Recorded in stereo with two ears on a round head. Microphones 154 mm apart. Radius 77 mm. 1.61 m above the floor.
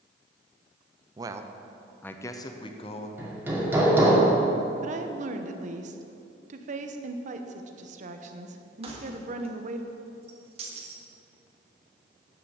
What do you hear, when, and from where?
1.2 s a man speaking: 25° right (ahead or behind), 0.8 m; by 3.1 s 40° left (ahead or behind), 1.0 m
3.2 s hammering: 15° right (ahead or behind), 2.5 m
4.8 s a woman speaking: 50° right (ahead or behind), 0.9 m
8.8 s keys jangling: 35° right (ahead or behind), 1.5 m